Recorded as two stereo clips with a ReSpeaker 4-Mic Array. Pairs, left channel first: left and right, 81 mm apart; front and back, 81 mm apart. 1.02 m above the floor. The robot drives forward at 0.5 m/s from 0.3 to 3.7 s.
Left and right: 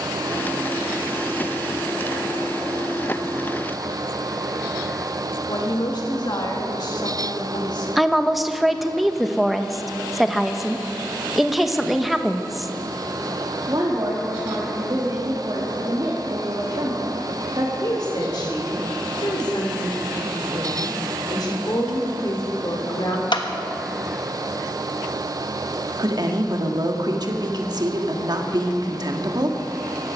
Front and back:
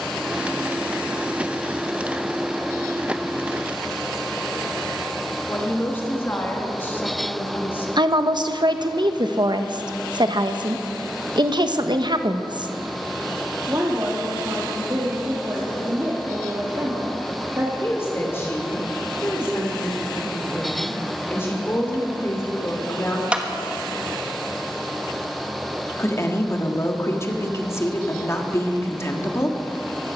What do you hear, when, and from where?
5.5 s a woman speaking: 65° left, 1.7 m
8.0 s a woman speaking: straight behind, 0.9 m
13.7 s a woman speaking: 130° right, 2 m
17.8 s a woman speaking: 60° left, 3.5 m
23.3 s a clap: 105° left, 1.3 m
26.0 s a woman speaking: 55° right, 1.5 m